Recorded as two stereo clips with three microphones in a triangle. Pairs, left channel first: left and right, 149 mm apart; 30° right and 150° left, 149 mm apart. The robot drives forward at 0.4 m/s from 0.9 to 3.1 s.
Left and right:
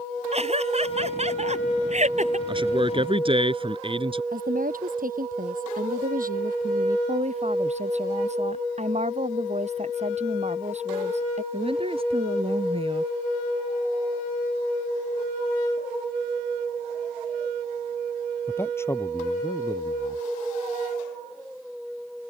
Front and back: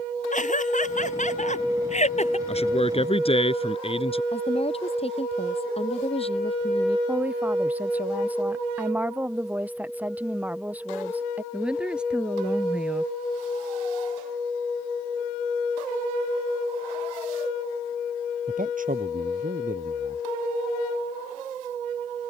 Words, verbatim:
I should work every day from eight until... As the marriage was taking place under the regime of community... Holy Father, said Sir Lancelot, I marvel of the voice that said to me marvelous words. I... The winter is still a long way off. But that troubled me very little now.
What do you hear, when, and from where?
0.3 s laughter: 50° right; by 2.4 s 65° right
2.5 s a man speaking: 50° right; by 4.2 s 55° right
4.3 s a woman speaking: 75° right
7.1 s a woman speaking: 130° right
11.5 s a woman speaking: 130° right
18.5 s a man speaking: 160° left